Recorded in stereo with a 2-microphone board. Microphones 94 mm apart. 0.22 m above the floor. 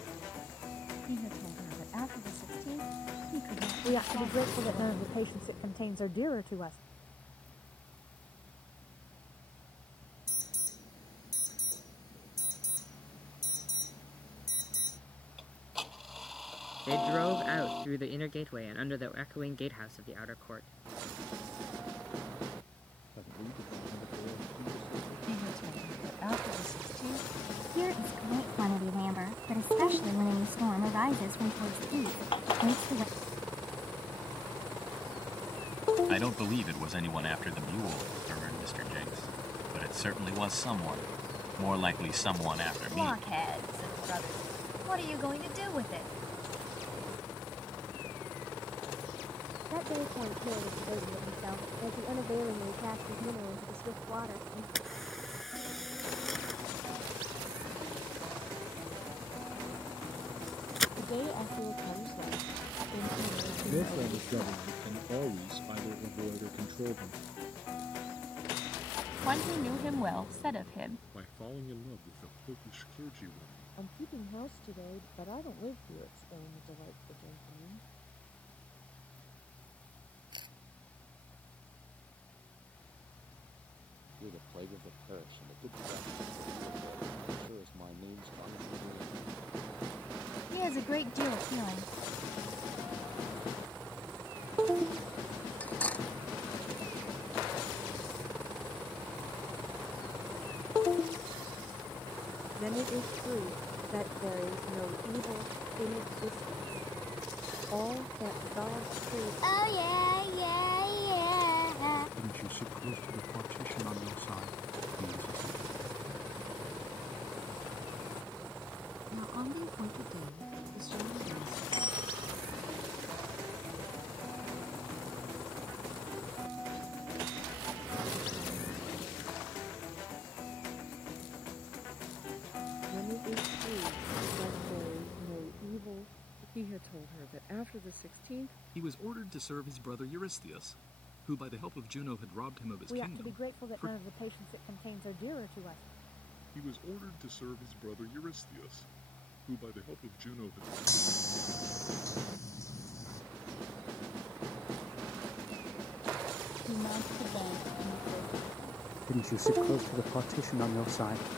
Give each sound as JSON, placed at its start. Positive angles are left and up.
{"t": 1.1, "sound": "a woman speaking", "side_deg": 30}
{"t": 3.8, "sound": "a woman speaking", "side_deg": 55}
{"t": 10.3, "sound": "an alarm", "side_deg": 45}
{"t": 15.4, "sound": "ticking", "side_deg": -5}
{"t": 16.9, "sound": "a man speaking", "side_deg": -5}
{"t": 23.1, "sound": "a man speaking", "side_deg": 70}
{"t": 25.3, "sound": "a woman speaking", "side_deg": 10}
{"t": 27.8, "sound": "a woman speaking", "side_deg": -20}
{"t": 32.0, "sound": "a dropped coin", "side_deg": 60}
{"t": 36.1, "sound": "a man speaking", "side_deg": -5}
{"t": 42.9, "sound": "a woman speaking", "side_deg": 5}
{"t": 49.7, "sound": "a woman speaking", "side_deg": -25}
{"t": 54.8, "sound": "a camera shutter", "side_deg": 5}
{"t": 61.0, "sound": "a woman speaking", "side_deg": 65}
{"t": 63.7, "sound": "a man speaking", "side_deg": -60}
{"t": 69.2, "sound": "a woman speaking", "side_deg": -10}
{"t": 71.1, "sound": "a man speaking", "side_deg": 0}
{"t": 73.8, "sound": "a woman speaking", "side_deg": 75}
{"t": 80.3, "sound": "a camera shutter", "side_deg": -55}
{"t": 84.2, "sound": "a man speaking", "side_deg": -60}
{"t": 90.5, "sound": "a woman speaking", "side_deg": 35}
{"t": 95.6, "sound": "cutlery clinking", "side_deg": 15}
{"t": 102.6, "sound": "a woman speaking", "side_deg": 0}
{"t": 109.4, "sound": "singing", "side_deg": 45}
{"t": 112.2, "sound": "a man speaking", "side_deg": 20}
{"t": 119.1, "sound": "a woman speaking", "side_deg": -55}
{"t": 121.7, "sound": "a bell", "side_deg": -60}
{"t": 132.9, "sound": "a woman speaking", "side_deg": -30}
{"t": 136.6, "sound": "a woman speaking", "side_deg": -15}
{"t": 138.8, "sound": "a man speaking", "side_deg": -5}
{"t": 142.9, "sound": "a woman speaking", "side_deg": 55}
{"t": 146.6, "sound": "a man speaking", "side_deg": 10}
{"t": 150.9, "sound": "a chime", "side_deg": 30}
{"t": 156.7, "sound": "a woman speaking", "side_deg": 65}
{"t": 159.1, "sound": "a man speaking", "side_deg": 35}